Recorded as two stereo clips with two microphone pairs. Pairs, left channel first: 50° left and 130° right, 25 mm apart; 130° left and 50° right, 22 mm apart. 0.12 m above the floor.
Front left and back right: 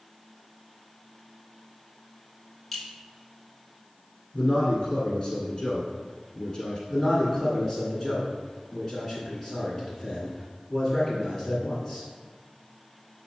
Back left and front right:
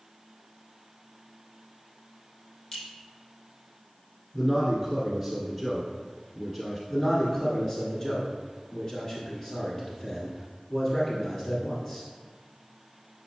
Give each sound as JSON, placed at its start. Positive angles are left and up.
{"t": 2.7, "sound": "a clink", "azimuth_deg": 120, "distance_m": 1.0}
{"t": 4.3, "sound": "a man speaking", "azimuth_deg": 20, "distance_m": 1.7}
{"t": 6.9, "sound": "a man speaking", "azimuth_deg": 115, "distance_m": 1.2}